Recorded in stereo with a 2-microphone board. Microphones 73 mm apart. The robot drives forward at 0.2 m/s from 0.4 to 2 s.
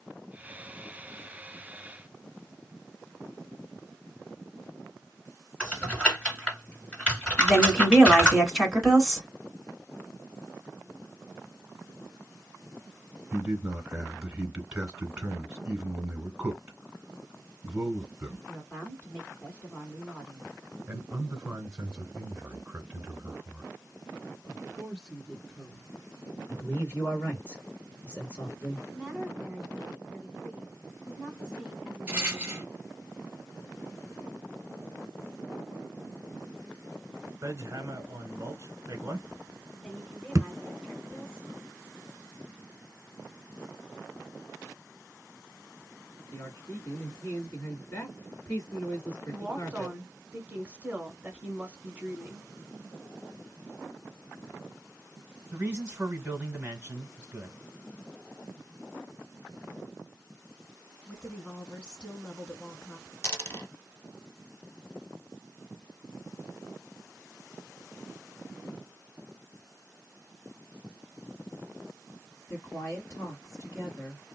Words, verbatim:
Then you can realize the exchequer bills. He did not add that he detested turnips even when they were cooked, loathed them. An undefined sense of injury crept into her heart. Of course he did, Tom. I believe you are right, he said softly. The matter of marriage is not to speak everything. Sledgehammer on mulch, take one. Then you can realize the exchequer bills. The Archdeacon his hands behind his back, paced the noiseless brick carpet. Walked on, thinking still that he must be dreaming. The reasons for rebuilding the mansion is good. With the revolver still leveled at Walcott. Their quiet talks together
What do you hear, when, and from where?
5.6 s typing on a keyboard: 15° left (ahead or behind), 2.0 m
7.4 s a woman speaking: 5° left (ahead or behind), 1.5 m
13.3 s a man speaking: 10° right (ahead or behind), 1.4 m
18.5 s a woman speaking: 15° left (ahead or behind), 1.3 m
20.9 s a man speaking: 5° right (ahead or behind), 1.4 m
24.4 s a woman speaking: 5° left (ahead or behind), 2 m
26.5 s a man speaking: 30° left (ahead or behind), 1.8 m
28.9 s a woman speaking: 10° left (ahead or behind), 1.6 m
32.1 s a rattle: 15° right (ahead or behind), 1.0 m
37.4 s hammering: 40° right (ahead or behind), 0.8 m
39.7 s a woman speaking: 10° left (ahead or behind), 2 m
46.3 s a man speaking: 30° left (ahead or behind), 1.7 m
49.3 s a woman speaking: 20° right (ahead or behind), 1.0 m
55.5 s a man speaking: 10° right (ahead or behind), 1.4 m
61.1 s a woman speaking: 20° left (ahead or behind), 1.6 m
63.2 s a dropped coin: 35° left (ahead or behind), 0.9 m
72.5 s a woman speaking: 45° left (ahead or behind), 1.8 m